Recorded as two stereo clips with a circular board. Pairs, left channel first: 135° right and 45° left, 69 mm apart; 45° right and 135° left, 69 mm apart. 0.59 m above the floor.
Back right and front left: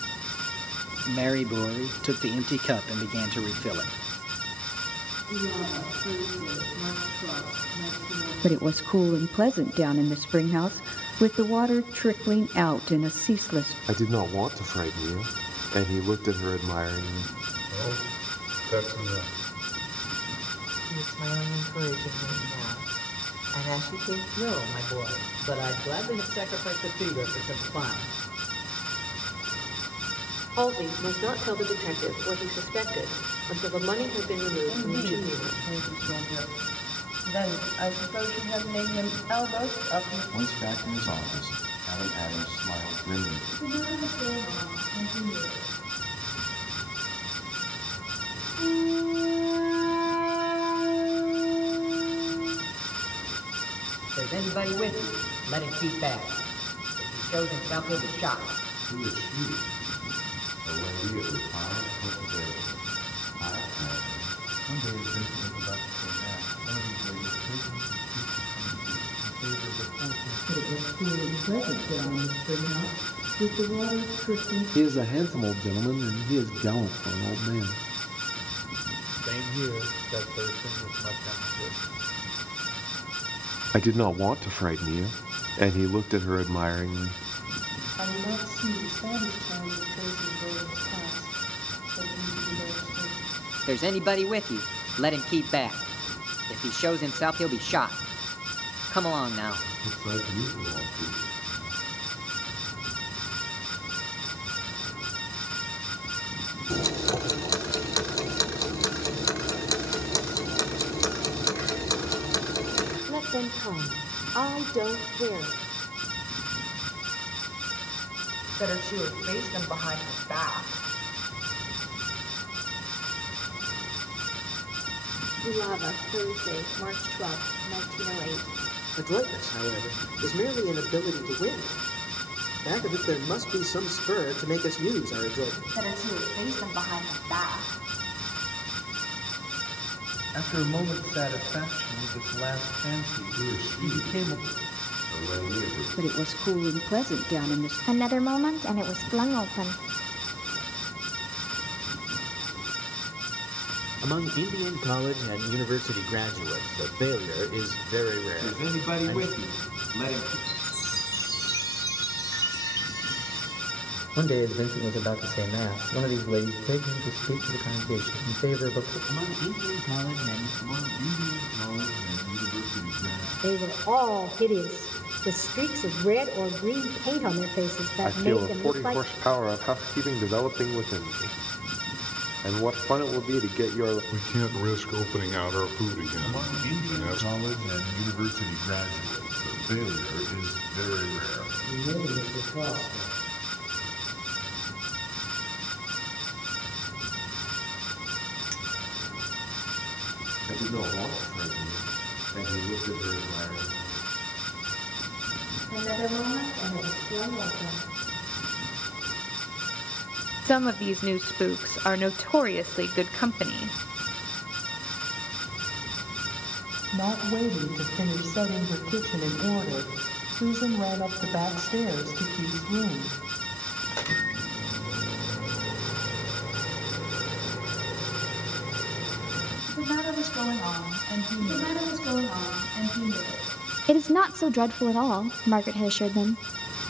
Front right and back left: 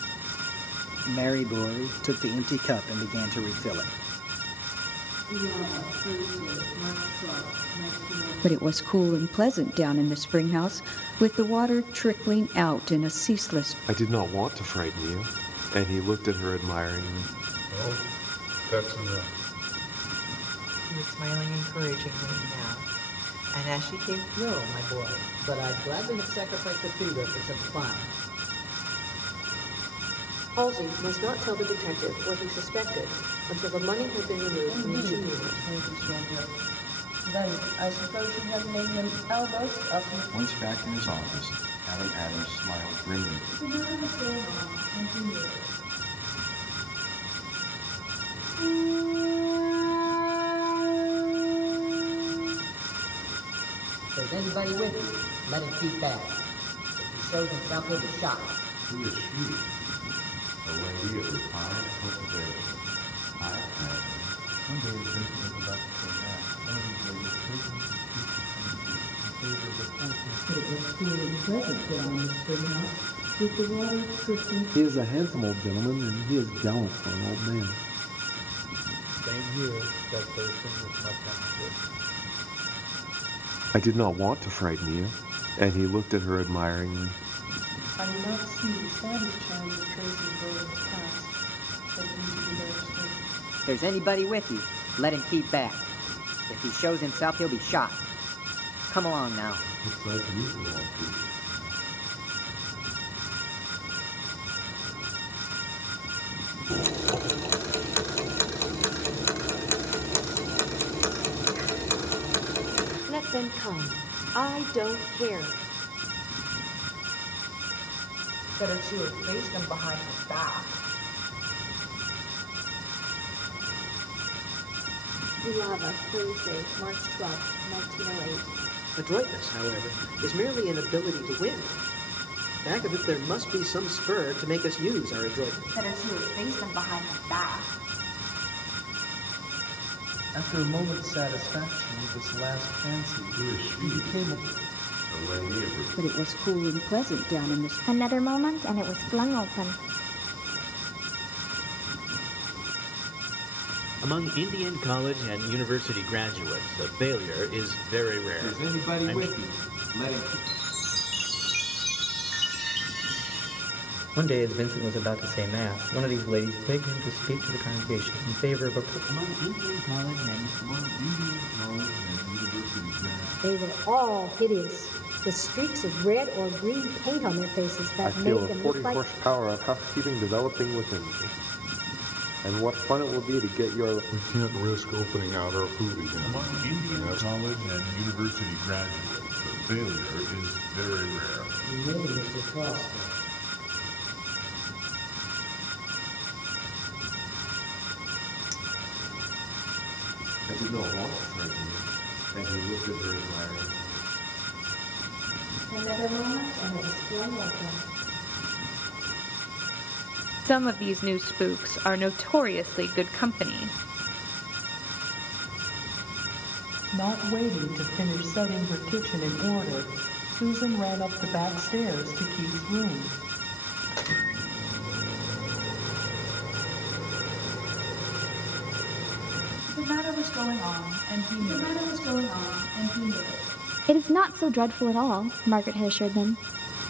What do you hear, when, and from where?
1.1 s a man speaking: 25° right, 0.7 m
5.3 s a woman speaking: 10° right, 7 m
8.4 s a woman speaking: 45° left, 0.7 m
13.9 s a man speaking: 35° left, 0.9 m
17.7 s a man speaking: 30° left, 3 m
20.9 s a woman speaking: 130° right, 2 m
24.4 s a man speaking: 165° left, 2 m
30.6 s a woman speaking: 110° left, 2.5 m
34.7 s a woman speaking: 160° left, 3 m
40.3 s a man speaking: 125° right, 4 m
43.5 s a woman speaking: 105° right, 7.5 m
48.6 s a flute: 35° right, 7.5 m
54.2 s a man speaking: 155° left, 3.5 m
58.9 s a man speaking: 115° right, 5 m
64.7 s a man speaking: 170° left, 3.5 m
70.5 s a woman speaking: 20° right, 7 m
74.8 s a man speaking: 140° left, 1.2 m
79.2 s a man speaking: 125° left, 1.6 m
83.7 s a man speaking: 100° left, 0.7 m
88.0 s a woman speaking: 30° left, 2.5 m
93.7 s a man speaking: 50° right, 0.7 m
99.8 s a man speaking: 40° right, 5 m
106.7 s ticking: 100° right, 4 m
113.1 s a woman speaking: 35° left, 1.5 m
118.6 s a woman speaking: 55° right, 3.5 m
125.4 s a woman speaking: 130° left, 1.9 m
129.0 s a man speaking: 155° right, 2.0 m
135.8 s a woman speaking: straight ahead, 4 m
140.3 s a man speaking: 160° left, 3.5 m
143.4 s a man speaking: 115° right, 8.5 m
146.0 s a woman speaking: 50° right, 1.0 m
147.9 s a woman speaking: 70° right, 0.7 m
154.0 s a man speaking: 60° left, 1.3 m
158.3 s a man speaking: 75° right, 4.5 m
160.5 s a chime: 135° right, 2 m
164.2 s a man speaking: 130° right, 1.8 m
169.1 s a man speaking: straight behind, 5 m
170.6 s a man speaking: 70° right, 4 m
173.4 s a woman speaking: 95° left, 1.7 m
178.0 s a man speaking: 120° left, 1.0 m
184.1 s a man speaking: 140° left, 1.7 m
186.2 s a man speaking: 170° right, 4 m
191.7 s a man speaking: 85° right, 9 m
198.5 s a clink: 150° left, 1.5 m
200.5 s a man speaking: 90° right, 6 m
205.7 s a woman speaking: 65° right, 8 m
210.4 s a woman speaking: 95° right, 0.6 m
216.9 s a woman speaking: 5° left, 3.5 m
223.9 s a microwave: 85° right, 1.4 m
229.7 s a woman speaking: 160° right, 5 m
231.4 s a woman speaking: 40° right, 5 m
233.9 s a woman speaking: 155° left, 0.6 m